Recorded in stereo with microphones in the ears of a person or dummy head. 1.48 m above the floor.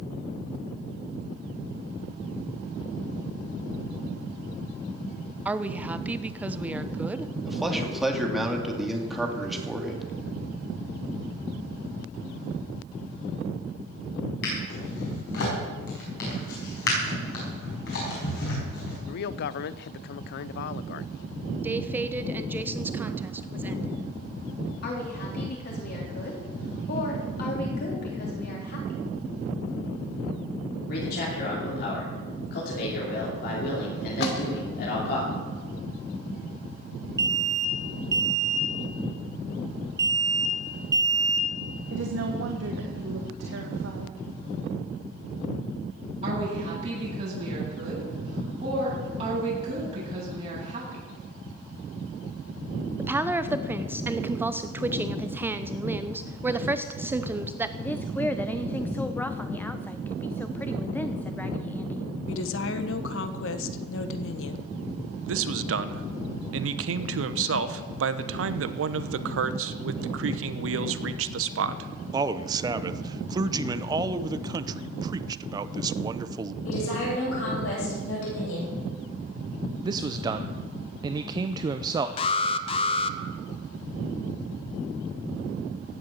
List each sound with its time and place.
5.5 s a woman speaking: 10° right (ahead or behind), 0.8 m
7.5 s a man speaking: centre (ahead or behind), 2.5 m
14.4 s a drawer: 65° left (ahead or behind), 5 m
19.1 s a man speaking: 60° left (ahead or behind), 0.5 m
21.6 s a woman speaking: 10° right (ahead or behind), 1.2 m
24.8 s a woman speaking: 55° left (ahead or behind), 3 m
30.9 s a man speaking: 55° left (ahead or behind), 3 m
34.2 s a splash: 60° left (ahead or behind), 2.5 m
37.2 s an alarm: 20° right (ahead or behind), 1.4 m
41.9 s a woman speaking: 85° right, 1.6 m
46.2 s a woman speaking: 40° right (ahead or behind), 8 m
53.0 s a woman speaking: 10° right (ahead or behind), 0.7 m
57.8 s a woman speaking: 10° left (ahead or behind), 0.6 m
62.3 s a woman speaking: 75° left (ahead or behind), 1.3 m
65.3 s a man speaking: 85° right, 0.9 m
72.1 s a man speaking: 20° right (ahead or behind), 0.8 m
76.6 s a woman speaking: 85° left, 8.5 m
79.8 s a man speaking: 25° right (ahead or behind), 0.6 m
82.2 s an alarm: 25° left (ahead or behind), 0.6 m